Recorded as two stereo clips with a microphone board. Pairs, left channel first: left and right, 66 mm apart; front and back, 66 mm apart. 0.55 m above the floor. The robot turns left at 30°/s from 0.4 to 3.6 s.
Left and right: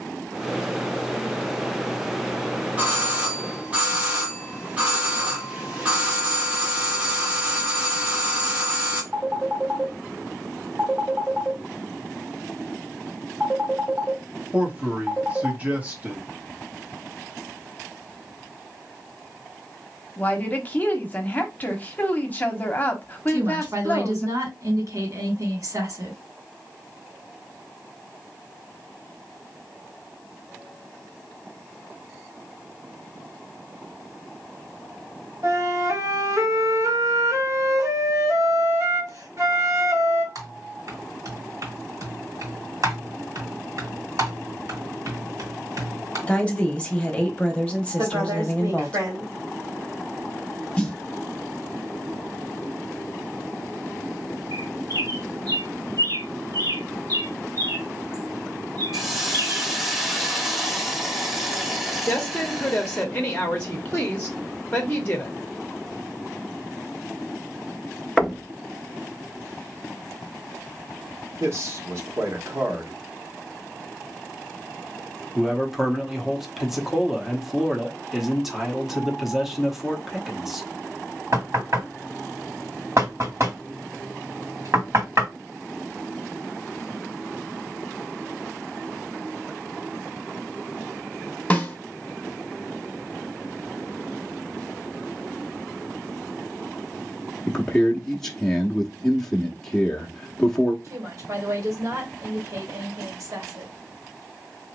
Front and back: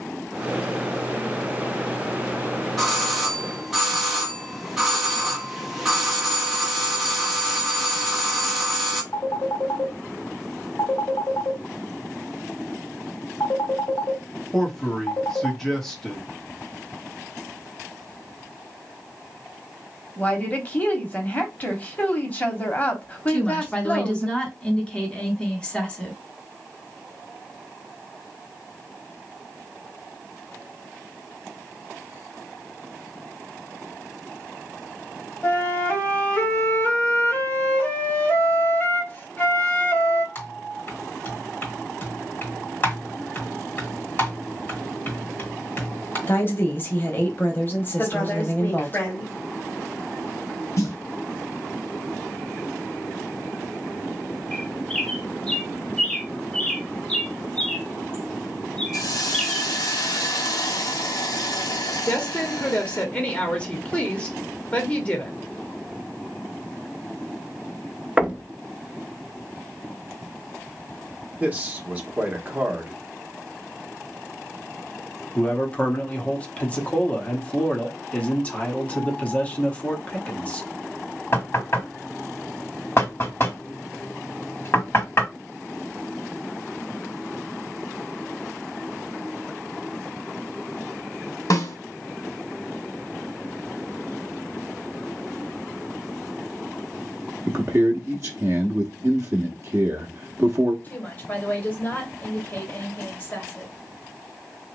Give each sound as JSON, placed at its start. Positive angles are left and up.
{"t": 2.8, "sound": "a doorbell", "azimuth_deg": -80, "distance_m": 1.2}
{"t": 9.1, "sound": "a phone ringing", "azimuth_deg": -35, "distance_m": 1.6}
{"t": 14.5, "sound": "a man speaking", "azimuth_deg": -75, "distance_m": 1.3}
{"t": 20.2, "sound": "a woman speaking", "azimuth_deg": 45, "distance_m": 1.2}
{"t": 23.3, "sound": "a woman speaking", "azimuth_deg": -70, "distance_m": 2.5}
{"t": 35.4, "sound": "a flute", "azimuth_deg": -60, "distance_m": 2.5}
{"t": 40.4, "sound": "typing on a keyboard", "azimuth_deg": -60, "distance_m": 2.0}
{"t": 46.3, "sound": "a woman speaking", "azimuth_deg": 25, "distance_m": 1.4}
{"t": 48.0, "sound": "a woman speaking", "azimuth_deg": -60, "distance_m": 2.5}
{"t": 50.8, "sound": "a snare drum", "azimuth_deg": 15, "distance_m": 1.5}
{"t": 54.5, "sound": "a bird", "azimuth_deg": -75, "distance_m": 1.7}
{"t": 58.9, "sound": "a hiss", "azimuth_deg": -5, "distance_m": 1.2}
{"t": 62.0, "sound": "a woman speaking", "azimuth_deg": 45, "distance_m": 1.0}
{"t": 68.2, "sound": "knocking", "azimuth_deg": 160, "distance_m": 0.8}
{"t": 71.4, "sound": "a man speaking", "azimuth_deg": -120, "distance_m": 1.3}
{"t": 75.3, "sound": "a man speaking", "azimuth_deg": -15, "distance_m": 1.0}
{"t": 81.3, "sound": "knocking", "azimuth_deg": -50, "distance_m": 2.0}
{"t": 91.5, "sound": "a snare drum", "azimuth_deg": 20, "distance_m": 1.3}
{"t": 97.5, "sound": "a man speaking", "azimuth_deg": 165, "distance_m": 0.8}
{"t": 100.8, "sound": "a woman speaking", "azimuth_deg": -60, "distance_m": 2.0}